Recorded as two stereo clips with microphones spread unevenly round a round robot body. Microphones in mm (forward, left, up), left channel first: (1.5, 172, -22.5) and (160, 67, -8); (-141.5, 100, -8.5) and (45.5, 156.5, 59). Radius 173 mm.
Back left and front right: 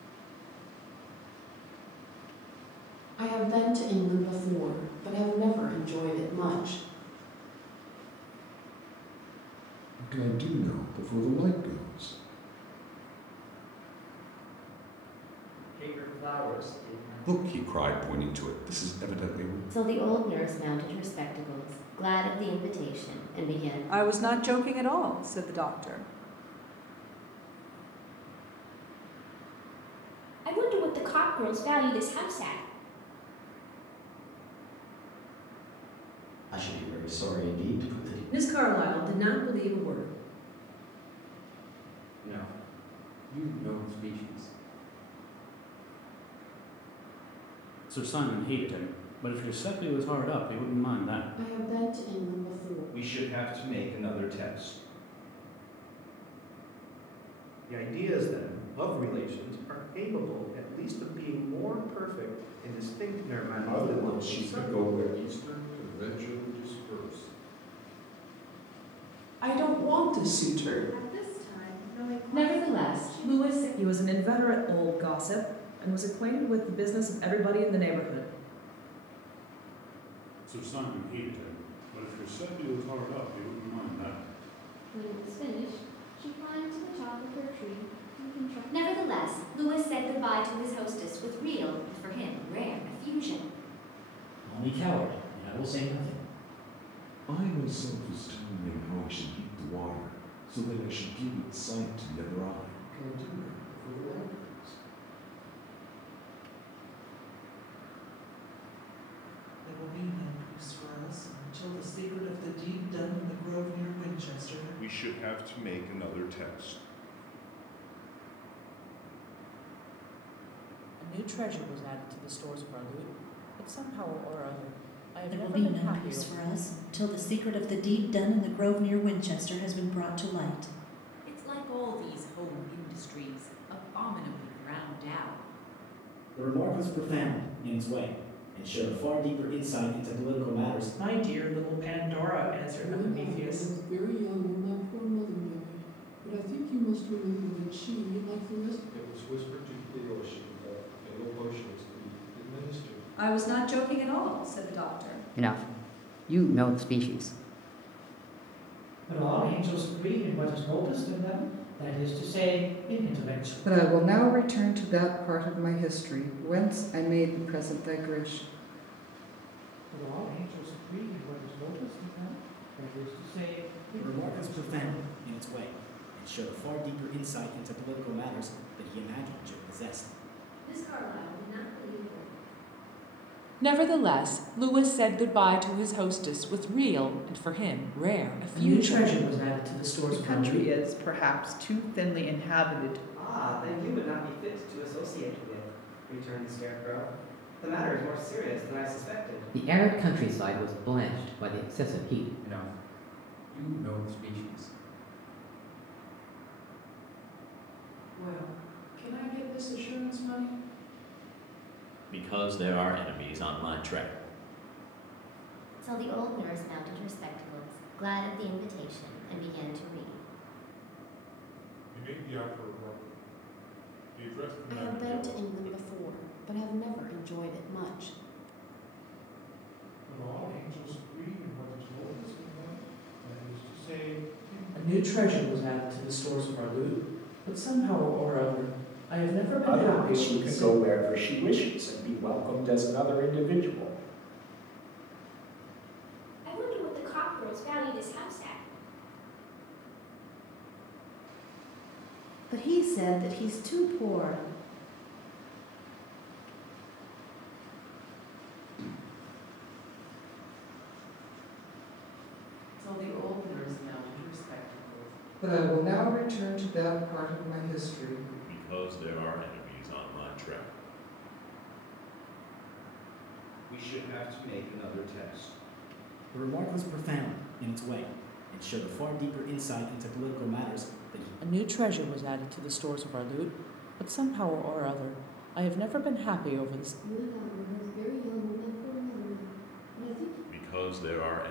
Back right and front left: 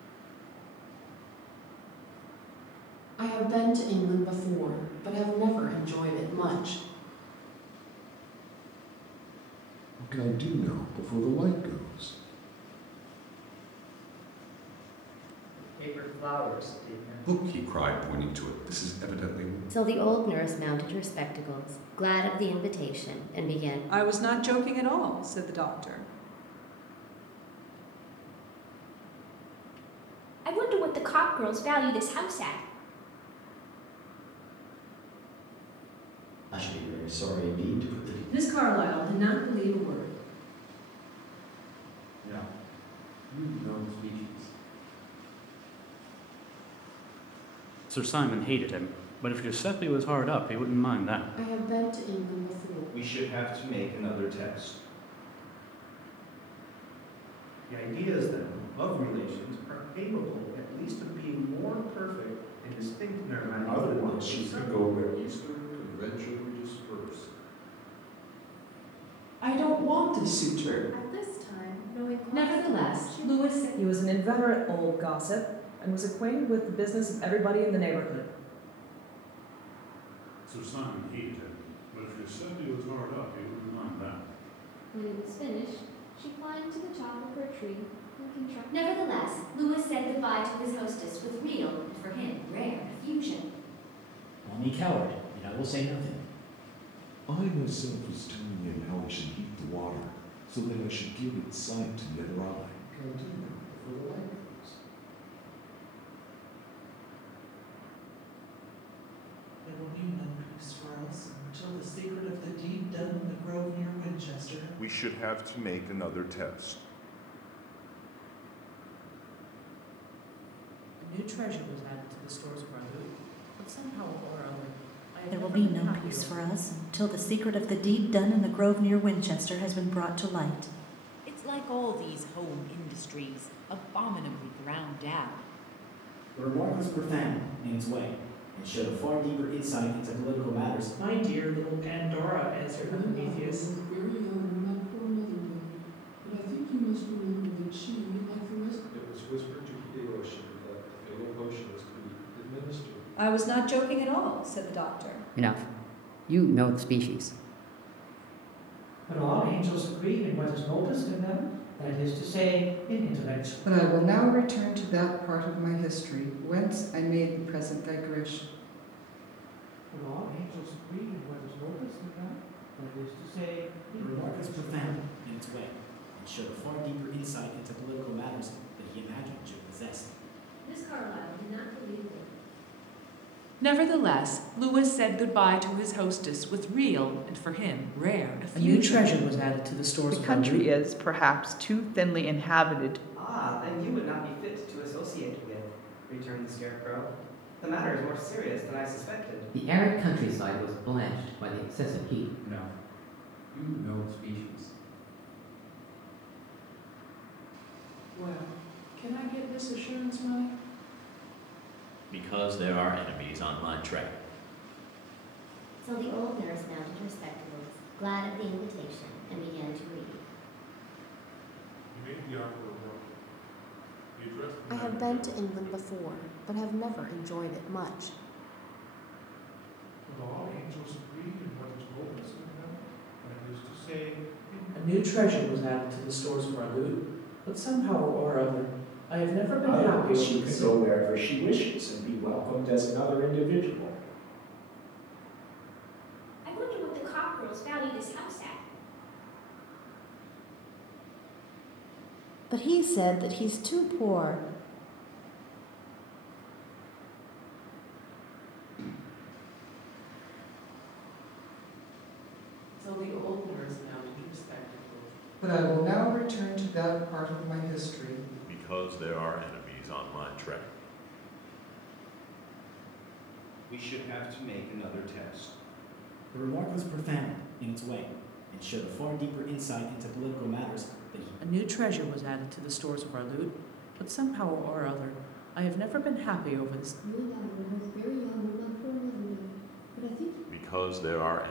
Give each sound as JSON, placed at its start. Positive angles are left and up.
{"t": 3.2, "sound": "a woman speaking", "azimuth_deg": -90, "distance_m": 3.0}
{"t": 10.0, "sound": "a man speaking", "azimuth_deg": -90, "distance_m": 0.6}
{"t": 15.6, "sound": "a woman speaking", "azimuth_deg": -145, "distance_m": 3.0}
{"t": 17.3, "sound": "a man speaking", "azimuth_deg": 0, "distance_m": 0.9}
{"t": 19.7, "sound": "a woman speaking", "azimuth_deg": -155, "distance_m": 0.6}
{"t": 23.9, "sound": "a woman speaking", "azimuth_deg": 50, "distance_m": 0.8}
{"t": 30.4, "sound": "a woman speaking", "azimuth_deg": -100, "distance_m": 0.5}
{"t": 36.5, "sound": "a man speaking", "azimuth_deg": -65, "distance_m": 3.0}
{"t": 38.3, "sound": "a woman speaking", "azimuth_deg": 0, "distance_m": 2.5}
{"t": 42.2, "sound": "a man speaking", "azimuth_deg": 15, "distance_m": 2.5}
{"t": 47.9, "sound": "a man speaking", "azimuth_deg": 165, "distance_m": 0.5}
{"t": 51.4, "sound": "a woman speaking", "azimuth_deg": -150, "distance_m": 0.8}
{"t": 52.9, "sound": "a man speaking", "azimuth_deg": -95, "distance_m": 1.6}
{"t": 57.7, "sound": "a man speaking", "azimuth_deg": 0, "distance_m": 2.0}
{"t": 63.7, "sound": "a man speaking", "azimuth_deg": -130, "distance_m": 2.5}
{"t": 65.1, "sound": "a man speaking", "azimuth_deg": -100, "distance_m": 1.5}
{"t": 69.4, "sound": "a woman speaking", "azimuth_deg": -55, "distance_m": 1.5}
{"t": 70.9, "sound": "a woman speaking", "azimuth_deg": -170, "distance_m": 1.8}
{"t": 72.3, "sound": "a woman speaking", "azimuth_deg": -125, "distance_m": 0.7}
{"t": 73.8, "sound": "a woman speaking", "azimuth_deg": -75, "distance_m": 0.5}
{"t": 80.5, "sound": "a man speaking", "azimuth_deg": 20, "distance_m": 2.5}
{"t": 84.9, "sound": "a woman speaking", "azimuth_deg": -120, "distance_m": 0.5}
{"t": 88.7, "sound": "a woman speaking", "azimuth_deg": -30, "distance_m": 2.5}
{"t": 94.5, "sound": "a man speaking", "azimuth_deg": -165, "distance_m": 1.2}
{"t": 97.3, "sound": "a man speaking", "azimuth_deg": -125, "distance_m": 0.6}
{"t": 102.8, "sound": "a man speaking", "azimuth_deg": -125, "distance_m": 2.0}
{"t": 109.7, "sound": "a woman speaking", "azimuth_deg": -55, "distance_m": 2.0}
{"t": 114.8, "sound": "a man speaking", "azimuth_deg": 145, "distance_m": 0.6}
{"t": 121.0, "sound": "a woman speaking", "azimuth_deg": 35, "distance_m": 1.2}
{"t": 125.3, "sound": "a woman speaking", "azimuth_deg": 145, "distance_m": 0.7}
{"t": 131.3, "sound": "a woman speaking", "azimuth_deg": 165, "distance_m": 0.6}
{"t": 136.4, "sound": "a man speaking", "azimuth_deg": -110, "distance_m": 2.5}
{"t": 141.0, "sound": "a woman speaking", "azimuth_deg": -50, "distance_m": 3.5}
{"t": 142.8, "sound": "a woman speaking", "azimuth_deg": 20, "distance_m": 2.0}
{"t": 148.9, "sound": "a man speaking", "azimuth_deg": -105, "distance_m": 3.0}
{"t": 153.2, "sound": "a woman speaking", "azimuth_deg": 145, "distance_m": 1.2}
{"t": 155.4, "sound": "a man speaking", "azimuth_deg": 70, "distance_m": 0.5}
{"t": 159.1, "sound": "a man speaking", "azimuth_deg": -100, "distance_m": 3.0}
{"t": 163.7, "sound": "a woman speaking", "azimuth_deg": 5, "distance_m": 0.8}
{"t": 169.9, "sound": "a man speaking", "azimuth_deg": -30, "distance_m": 0.8}
{"t": 174.0, "sound": "a man speaking", "azimuth_deg": -15, "distance_m": 1.1}
{"t": 180.6, "sound": "a woman speaking", "azimuth_deg": -55, "distance_m": 1.8}
{"t": 183.6, "sound": "a woman speaking", "azimuth_deg": 35, "distance_m": 0.7}
{"t": 188.6, "sound": "a woman speaking", "azimuth_deg": 170, "distance_m": 1.0}
{"t": 190.1, "sound": "a woman speaking", "azimuth_deg": 130, "distance_m": 0.6}
{"t": 193.2, "sound": "a man speaking", "azimuth_deg": -125, "distance_m": 1.9}
{"t": 199.5, "sound": "a man speaking", "azimuth_deg": -15, "distance_m": 0.6}
{"t": 202.4, "sound": "a man speaking", "azimuth_deg": -40, "distance_m": 3.0}
{"t": 208.2, "sound": "a woman speaking", "azimuth_deg": -175, "distance_m": 2.5}
{"t": 212.1, "sound": "a man speaking", "azimuth_deg": -25, "distance_m": 0.6}
{"t": 215.8, "sound": "a woman speaking", "azimuth_deg": -60, "distance_m": 0.9}
{"t": 221.9, "sound": "a man speaking", "azimuth_deg": 15, "distance_m": 1.8}
{"t": 224.7, "sound": "a woman speaking", "azimuth_deg": 155, "distance_m": 0.6}
{"t": 230.1, "sound": "a man speaking", "azimuth_deg": -140, "distance_m": 1.9}
{"t": 234.7, "sound": "a woman speaking", "azimuth_deg": -85, "distance_m": 3.5}
{"t": 239.7, "sound": "a man speaking", "azimuth_deg": -25, "distance_m": 2.5}
{"t": 246.4, "sound": "a woman speaking", "azimuth_deg": -140, "distance_m": 3.5}
{"t": 252.5, "sound": "a woman speaking", "azimuth_deg": 165, "distance_m": 0.6}
{"t": 258.8, "sound": "an explosion", "azimuth_deg": -75, "distance_m": 1.2}
{"t": 262.8, "sound": "a woman speaking", "azimuth_deg": -75, "distance_m": 3.0}
{"t": 265.4, "sound": "a woman speaking", "azimuth_deg": -130, "distance_m": 3.0}
{"t": 268.5, "sound": "a man speaking", "azimuth_deg": 135, "distance_m": 1.1}
{"t": 273.7, "sound": "a man speaking", "azimuth_deg": 160, "distance_m": 2.5}
{"t": 276.3, "sound": "a man speaking", "azimuth_deg": -45, "distance_m": 0.8}
{"t": 281.4, "sound": "a woman speaking", "azimuth_deg": 35, "distance_m": 0.6}
{"t": 287.0, "sound": "a woman speaking", "azimuth_deg": 170, "distance_m": 1.0}
{"t": 290.5, "sound": "a man speaking", "azimuth_deg": 135, "distance_m": 0.8}